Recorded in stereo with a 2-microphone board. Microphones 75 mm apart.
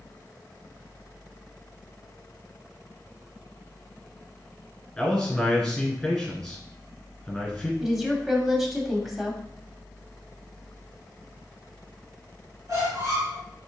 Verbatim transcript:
Alice and I have seen patients, and I feel... It is your privilege to think so.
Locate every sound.
5.0 s a man speaking: 5° left (ahead or behind), 2.5 m
7.8 s a woman speaking: 5° right (ahead or behind), 1.0 m
12.7 s a squeak: 45° right (ahead or behind), 2 m